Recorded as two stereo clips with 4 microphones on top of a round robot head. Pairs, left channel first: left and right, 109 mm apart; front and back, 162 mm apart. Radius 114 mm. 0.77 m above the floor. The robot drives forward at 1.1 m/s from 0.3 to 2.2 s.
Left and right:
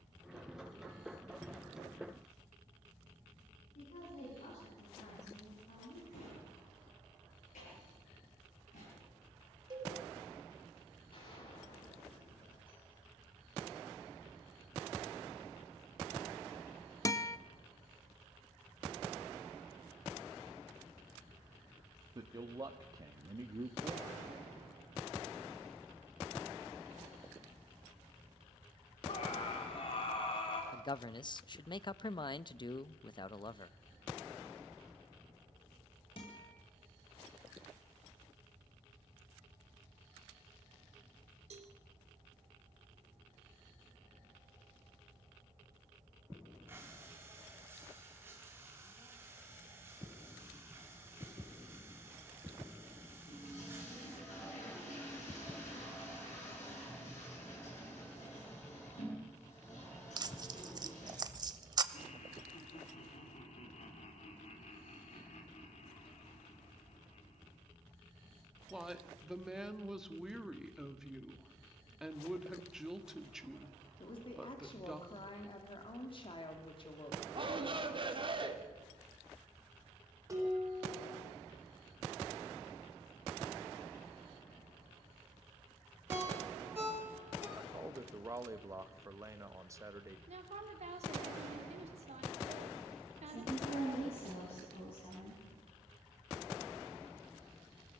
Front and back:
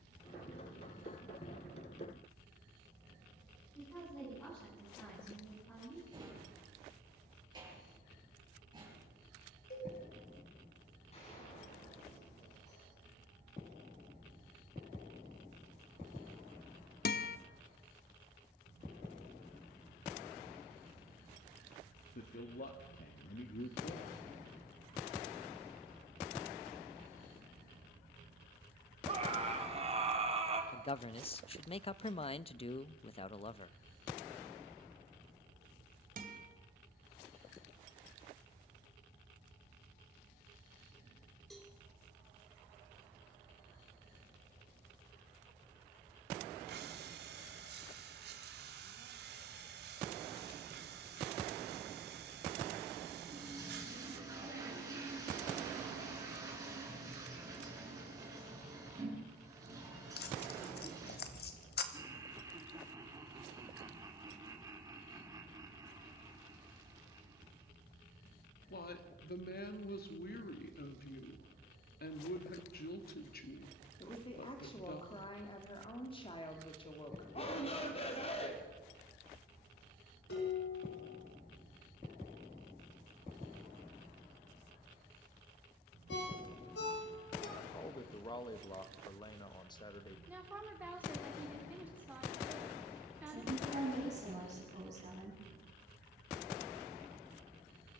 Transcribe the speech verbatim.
With your luck, King, any group of a governess should make up her mind to do without a lover. Why, the man was weary of you, and would have jilted you. It was the actual the crying of her own child which awoke her. I called at the Raleigh block for Lena on Saturday. Now, Farmer Bowser wasn't even finished his song yet. Second floor Mason, I suppose, then.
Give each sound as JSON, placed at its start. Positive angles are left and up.
{"t": 3.8, "sound": "a woman speaking", "azimuth_deg": 75, "distance_m": 9.0}
{"t": 6.1, "sound": "a drawer", "azimuth_deg": 120, "distance_m": 9.5}
{"t": 9.7, "sound": "a cowbell", "azimuth_deg": -40, "distance_m": 5.0}
{"t": 11.1, "sound": "a gunshot", "azimuth_deg": 50, "distance_m": 10.0}
{"t": 17.1, "sound": "a guitar", "azimuth_deg": 30, "distance_m": 0.9}
{"t": 22.1, "sound": "a man speaking", "azimuth_deg": -35, "distance_m": 1.3}
{"t": 29.1, "sound": "a scream", "azimuth_deg": 135, "distance_m": 3.0}
{"t": 30.7, "sound": "a man speaking", "azimuth_deg": 50, "distance_m": 0.6}
{"t": 36.2, "sound": "a guitar", "azimuth_deg": 150, "distance_m": 2.5}
{"t": 41.5, "sound": "a cowbell", "azimuth_deg": -90, "distance_m": 2.5}
{"t": 46.7, "sound": "breathing", "azimuth_deg": -165, "distance_m": 1.5}
{"t": 53.3, "sound": "a toilet flushing", "azimuth_deg": 110, "distance_m": 7.0}
{"t": 60.2, "sound": "tearing paper", "azimuth_deg": -45, "distance_m": 0.9}
{"t": 61.9, "sound": "laughter", "azimuth_deg": 115, "distance_m": 3.0}
{"t": 68.7, "sound": "a woman speaking", "azimuth_deg": -5, "distance_m": 1.9}
{"t": 74.0, "sound": "a woman speaking", "azimuth_deg": 55, "distance_m": 2.0}
{"t": 77.3, "sound": "a shout", "azimuth_deg": -55, "distance_m": 3.0}
{"t": 80.3, "sound": "dishes clattering", "azimuth_deg": -30, "distance_m": 6.0}
{"t": 86.1, "sound": "a ringtone", "azimuth_deg": -20, "distance_m": 6.5}
{"t": 87.6, "sound": "a man speaking", "azimuth_deg": -45, "distance_m": 1.3}
{"t": 90.3, "sound": "a woman speaking", "azimuth_deg": -100, "distance_m": 3.0}
{"t": 93.3, "sound": "a woman speaking", "azimuth_deg": 135, "distance_m": 7.0}